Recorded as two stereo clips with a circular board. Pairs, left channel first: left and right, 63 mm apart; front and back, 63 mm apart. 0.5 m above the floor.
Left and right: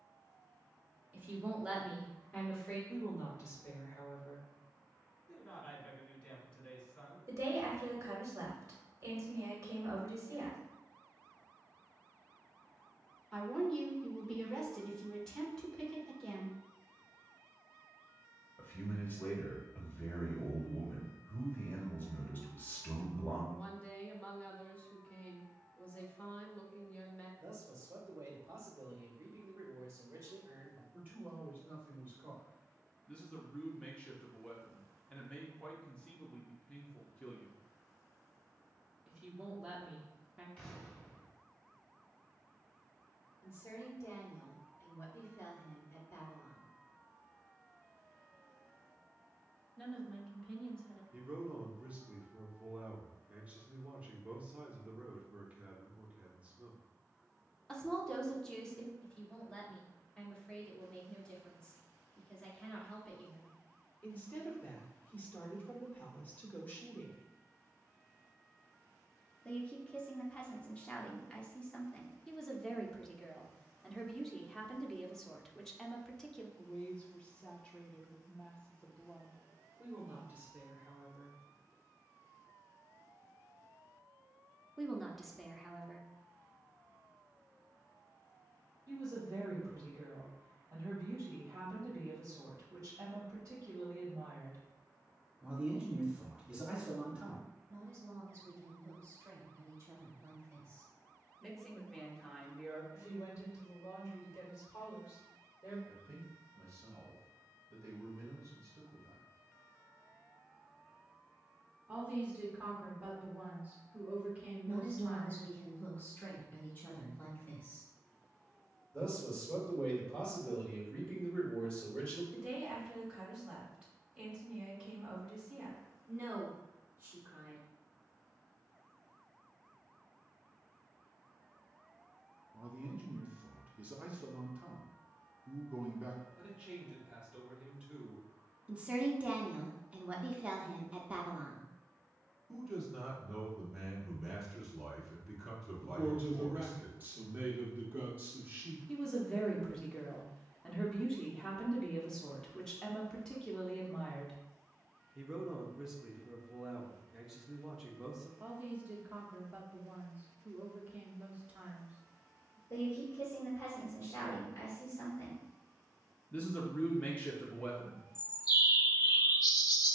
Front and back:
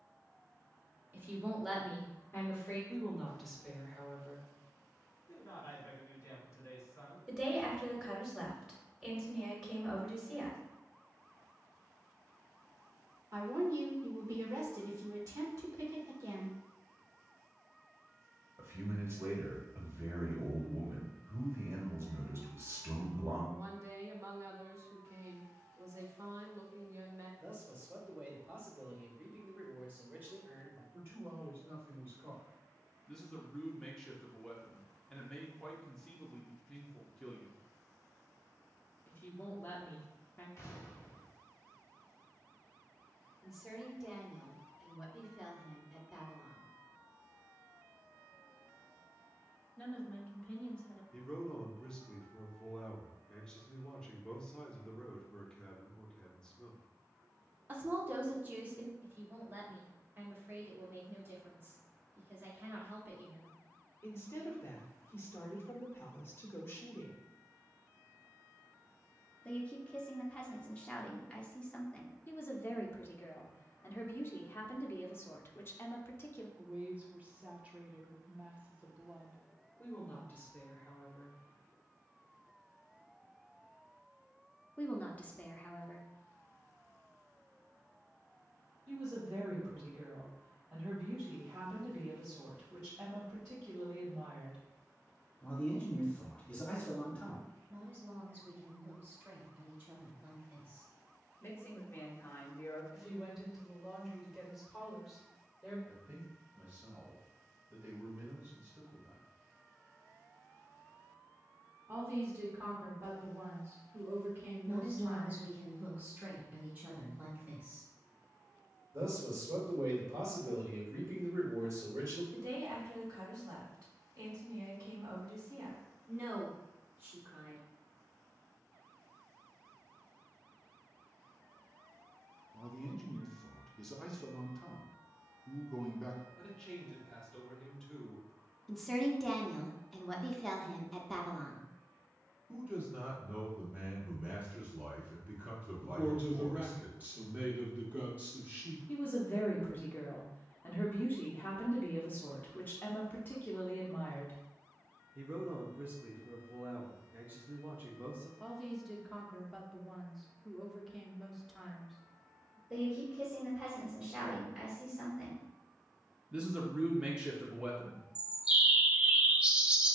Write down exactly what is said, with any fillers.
If you won't let me, I'm afraid— We will not despair, however. Fear not, I beg of you, damp of today's sun. The day after the Cutters left, Ansomia came over to see us. I warn you, you will be arrested if you attempt to picket again. A few minutes later, a very old woman, who the animals noticed was stone blind. One day, among others who came, was a fine-looking young man. Thus was swept away the possibility of reaping the rewards so richly earned by— For two hours, nothing was caught. This is a rude makeshift of a weapon, and it may quite conceivably be painful to kill you. If you won't let me, I'm— Concerning Daniel and what befell him at Babylon. None of my companions had a— He rode on briskly for a full hour, anxiously watching both sides of the road for a cabin or cabin smoke. A small dose of juice is— If you won't let me, I'm afraid it will make no difference, because I cannot help it, you know. Instead of that, he started from the palace to go shooting. Though you keep kissing the peasants and shouting, I see something. She was a very pretty girl, and her beauty happened to be of a sort which Emma particularly— The waves were saturated with masses of blood. We will not despair, however. We will not despair, however. She was a very pretty girl, and her beauty happened to be of a sort which Emma particularly admired. While the engineer thought, his eyes fell on Tom. Not as long as we have no strength on each other like this. Mixing with mankind, we are— If he went into the laundry to get his collars, there— I think, myself, that they were minnows and stickleback. All these did conquer but the ones who overcame— Not as long as we can look straight at each other like this. Thus was swept away the possibility of reaping the rewards so richly— The day after the Cutters left, Ansomia came over to see us. No, she cried. While the engineer thought, his eyes fell on Tom, who, going back— And a change had passed over him, too. Concerning Daniel and what befell him at Babylon. Who does not know the man who masters life and becomes a vital force? The bones of the rapids are made of the guts of sheep. She was a very pretty girl, and her beauty happened to be of a sort which Emma particularly admired. He rode on briskly for a full hour, anxiously watching both sides. All these did conquer but the ones who overcame most times. Though you keep kissing the peasants and shouting, I see something. This is a rude makeshift of a weapon.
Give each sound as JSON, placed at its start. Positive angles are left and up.
{"t": 1.1, "sound": "a woman speaking", "azimuth_deg": -140, "distance_m": 1.2}
{"t": 2.9, "sound": "a woman speaking", "azimuth_deg": 80, "distance_m": 1.5}
{"t": 5.3, "sound": "a man speaking", "azimuth_deg": 30, "distance_m": 2.0}
{"t": 7.3, "sound": "a woman speaking", "azimuth_deg": -110, "distance_m": 1.3}
{"t": 13.3, "sound": "a woman speaking", "azimuth_deg": 170, "distance_m": 1.1}
{"t": 18.6, "sound": "a man speaking", "azimuth_deg": 140, "distance_m": 1.5}
{"t": 23.5, "sound": "a woman speaking", "azimuth_deg": 150, "distance_m": 1.0}
{"t": 27.4, "sound": "a man speaking", "azimuth_deg": -125, "distance_m": 1.5}
{"t": 30.9, "sound": "a man speaking", "azimuth_deg": -145, "distance_m": 2.0}
{"t": 33.1, "sound": "a man speaking", "azimuth_deg": 60, "distance_m": 0.7}
{"t": 39.1, "sound": "a woman speaking", "azimuth_deg": -15, "distance_m": 0.7}
{"t": 40.6, "sound": "an explosion", "azimuth_deg": 20, "distance_m": 1.6}
{"t": 43.4, "sound": "a woman speaking", "azimuth_deg": 90, "distance_m": 1.8}
{"t": 49.8, "sound": "a woman speaking", "azimuth_deg": 25, "distance_m": 1.3}
{"t": 51.1, "sound": "a man speaking", "azimuth_deg": -60, "distance_m": 0.9}
{"t": 57.7, "sound": "a woman speaking", "azimuth_deg": 160, "distance_m": 0.8}
{"t": 59.0, "sound": "a woman speaking", "azimuth_deg": 155, "distance_m": 1.6}
{"t": 64.0, "sound": "a woman speaking", "azimuth_deg": 35, "distance_m": 1.2}
{"t": 69.5, "sound": "a woman speaking", "azimuth_deg": 40, "distance_m": 0.9}
{"t": 72.3, "sound": "a woman speaking", "azimuth_deg": 10, "distance_m": 0.8}
{"t": 76.6, "sound": "a woman speaking", "azimuth_deg": 140, "distance_m": 0.9}
{"t": 79.8, "sound": "a woman speaking", "azimuth_deg": -45, "distance_m": 0.9}
{"t": 84.8, "sound": "a woman speaking", "azimuth_deg": 0, "distance_m": 0.7}
{"t": 88.9, "sound": "a woman speaking", "azimuth_deg": -130, "distance_m": 2.0}
{"t": 95.4, "sound": "a man speaking", "azimuth_deg": -40, "distance_m": 1.3}
{"t": 97.7, "sound": "a woman speaking", "azimuth_deg": -130, "distance_m": 1.7}
{"t": 101.4, "sound": "a woman speaking", "azimuth_deg": 5, "distance_m": 1.1}
{"t": 102.9, "sound": "a woman speaking", "azimuth_deg": 90, "distance_m": 1.8}
{"t": 105.9, "sound": "a man speaking", "azimuth_deg": -125, "distance_m": 2.0}
{"t": 111.9, "sound": "a woman speaking", "azimuth_deg": -150, "distance_m": 1.4}
{"t": 114.7, "sound": "a woman speaking", "azimuth_deg": 130, "distance_m": 1.3}
{"t": 118.9, "sound": "a man speaking", "azimuth_deg": 170, "distance_m": 1.6}
{"t": 122.3, "sound": "a woman speaking", "azimuth_deg": -165, "distance_m": 2.0}
{"t": 126.1, "sound": "a woman speaking", "azimuth_deg": -135, "distance_m": 1.7}
{"t": 132.5, "sound": "a man speaking", "azimuth_deg": -75, "distance_m": 0.7}
{"t": 136.4, "sound": "a man speaking", "azimuth_deg": -60, "distance_m": 1.2}
{"t": 138.7, "sound": "a woman speaking", "azimuth_deg": -85, "distance_m": 0.6}
{"t": 142.5, "sound": "a man speaking", "azimuth_deg": -175, "distance_m": 1.4}
{"t": 145.8, "sound": "a man speaking", "azimuth_deg": -130, "distance_m": 1.1}
{"t": 148.9, "sound": "a woman speaking", "azimuth_deg": 20, "distance_m": 0.8}
{"t": 155.2, "sound": "a man speaking", "azimuth_deg": -165, "distance_m": 0.7}
{"t": 158.4, "sound": "a woman speaking", "azimuth_deg": -90, "distance_m": 0.8}
{"t": 162.7, "sound": "a woman speaking", "azimuth_deg": 100, "distance_m": 1.6}
{"t": 166.3, "sound": "a man speaking", "azimuth_deg": 120, "distance_m": 0.7}
{"t": 168.2, "sound": "a bird", "azimuth_deg": 105, "distance_m": 0.5}